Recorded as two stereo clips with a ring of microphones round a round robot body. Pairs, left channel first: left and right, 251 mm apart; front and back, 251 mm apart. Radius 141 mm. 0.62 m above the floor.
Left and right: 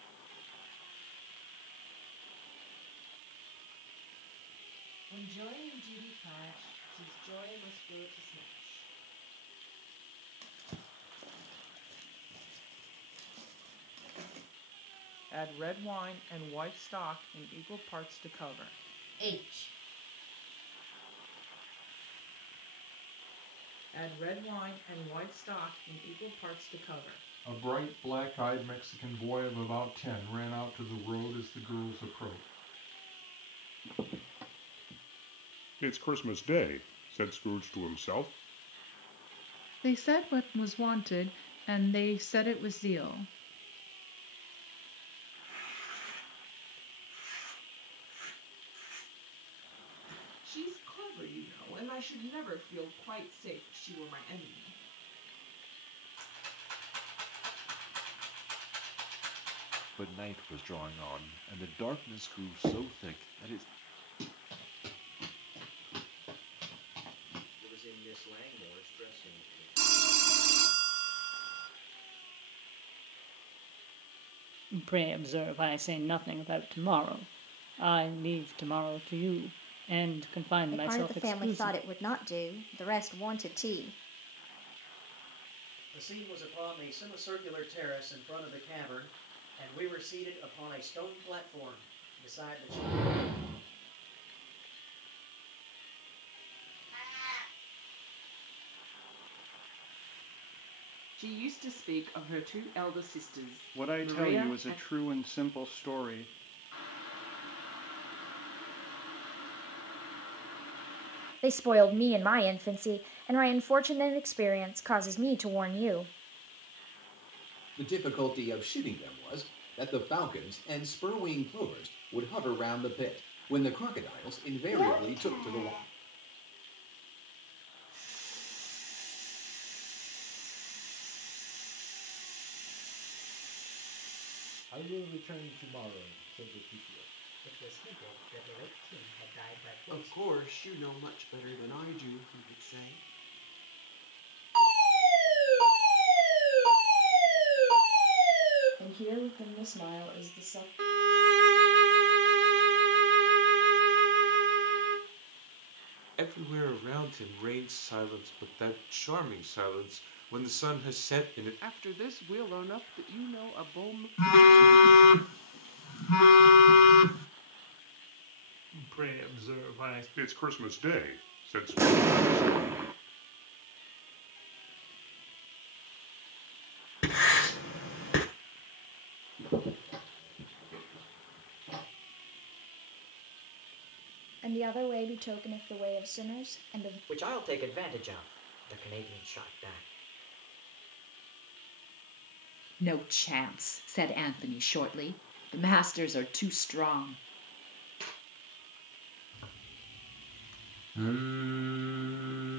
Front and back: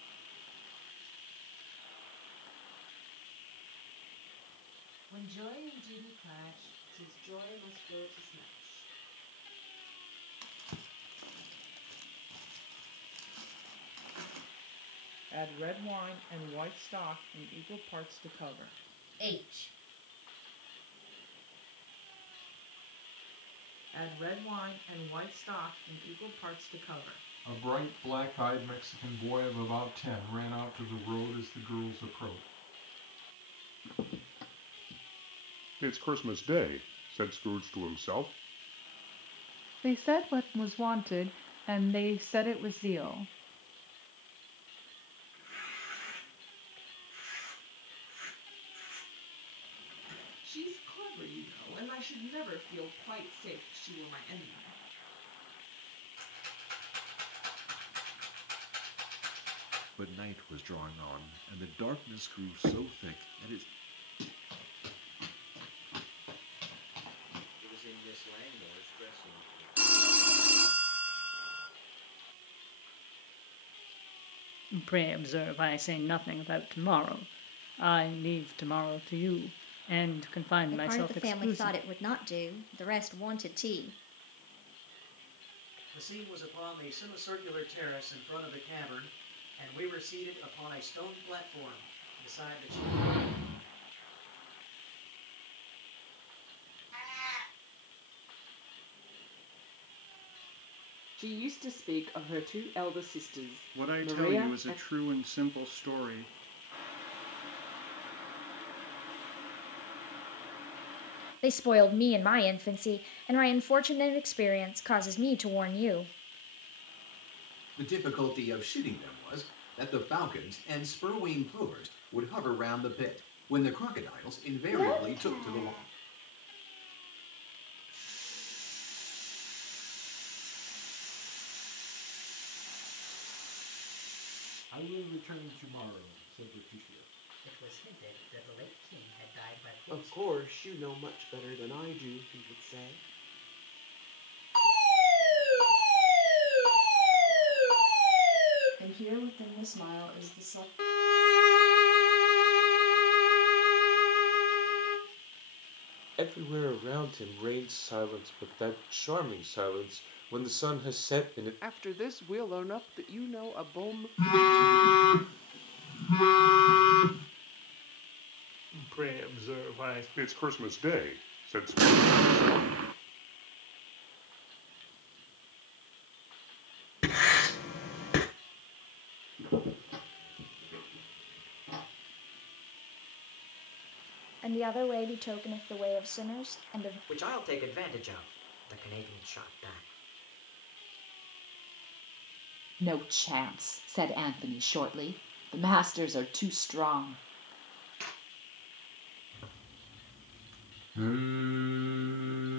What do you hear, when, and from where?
5.1 s a woman speaking: 155° right, 5 m; by 8.9 s 145° right, 8 m
10.4 s a drawer: 160° right, 0.8 m
15.3 s a woman speaking: 175° left, 1.1 m
19.2 s a woman speaking: 130° right, 5 m
23.9 s a woman speaking: 145° left, 1.6 m
27.4 s a man speaking: 175° left, 4 m
33.9 s a crack: 10° right, 0.9 m
35.8 s a man speaking: 125° left, 0.6 m
39.8 s a woman speaking: 100° left, 0.7 m
45.3 s tearing paper: 140° right, 6.5 m
50.4 s a woman speaking: 135° right, 6 m
56.2 s a rattle: 130° right, 5.5 m
60.0 s a man speaking: 175° left, 0.8 m
62.6 s knocking: 160° right, 0.8 m
64.2 s running footsteps: 155° right, 6.5 m; by 67.5 s 170° right, 7 m
67.6 s a man speaking: 145° right, 7 m
69.8 s a phone ringing: 95° right, 1.0 m
74.7 s a woman speaking: 30° right, 0.9 m
80.7 s a woman speaking: 20° left, 1.2 m
85.9 s a man speaking: 165° right, 5 m
92.7 s a whoosh: 175° right, 2.5 m
96.9 s a cat meowing: 165° right, 3 m
101.2 s a woman speaking: 105° right, 1.2 m
103.8 s a man speaking: 175° left, 1.0 m
106.7 s boiling: 100° left, 2.5 m
111.4 s a woman speaking: 15° right, 0.9 m
117.8 s a man speaking: 15° left, 1.8 m
124.7 s a child speaking: 90° left, 1.3 m
127.9 s a running tap: 155° right, 2.5 m
134.7 s a man speaking: 165° right, 3 m
137.4 s a man speaking: 140° right, 8.5 m
139.9 s a woman speaking: 100° left, 2 m
144.5 s a fire alarm: 150° right, 7.5 m
148.8 s a woman speaking: 165° right, 4.5 m
150.8 s a violin: 50° right, 1.0 m
156.2 s a man speaking: 110° right, 1.7 m
161.6 s a woman speaking: 90° right, 1.0 m
164.2 s a phone buzzing: 75° left, 1.2 m
168.7 s a woman speaking: 100° right, 2.5 m
170.2 s a man speaking: 105° right, 1.9 m
171.7 s an explosion: 170° right, 0.6 m
177.0 s writing: 55° left, 2 m
179.4 s a crack: 145° right, 7 m
184.4 s a woman speaking: 85° right, 1.3 m
187.1 s a man speaking: 25° right, 3 m
192.8 s a woman speaking: 115° left, 1.0 m
198.0 s tearing paper: 165° right, 4 m
199.3 s a zipper: 100° left, 1.8 m
200.9 s singing: straight behind, 4.5 m